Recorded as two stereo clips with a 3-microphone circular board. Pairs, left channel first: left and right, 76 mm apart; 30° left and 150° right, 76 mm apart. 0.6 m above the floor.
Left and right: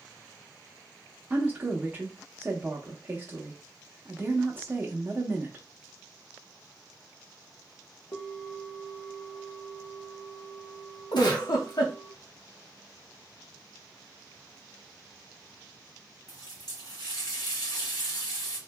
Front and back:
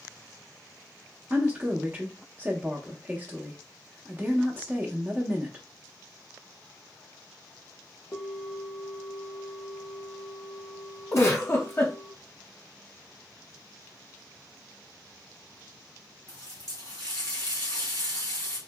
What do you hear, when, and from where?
1.3 s a woman speaking: 120° right, 1.0 m
8.1 s a bell: 70° left, 0.9 m
11.1 s a giggle: 80° left, 1.1 m
16.3 s a running tap: 60° left, 2.5 m